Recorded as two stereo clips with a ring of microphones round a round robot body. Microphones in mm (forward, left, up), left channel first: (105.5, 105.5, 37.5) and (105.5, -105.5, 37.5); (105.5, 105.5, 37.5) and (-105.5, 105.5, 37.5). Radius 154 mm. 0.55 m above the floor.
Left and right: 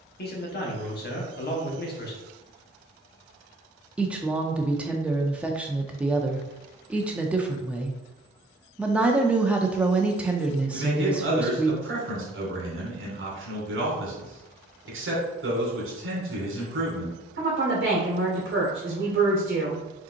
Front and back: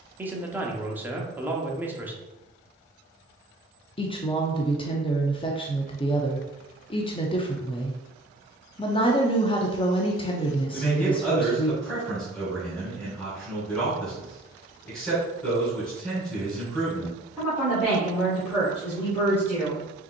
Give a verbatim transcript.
He's in the dining room, sir, along with mistress." Each longed to be tender and affectionate to the other, each in a different way; but neither knew how to throw any We tenderness may into give this first others a week. preference over him in optional good offices, except those which tend to his improvement. Come up from the bank and learn to perch, as we birds do.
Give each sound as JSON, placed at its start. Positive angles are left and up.
{"t": 0.2, "sound": "a man speaking", "azimuth_deg": 100, "distance_m": 1.2}
{"t": 4.0, "sound": "a woman speaking", "azimuth_deg": -15, "distance_m": 0.6}
{"t": 10.7, "sound": "a man speaking", "azimuth_deg": -85, "distance_m": 2.0}
{"t": 17.4, "sound": "a woman speaking", "azimuth_deg": -95, "distance_m": 1.8}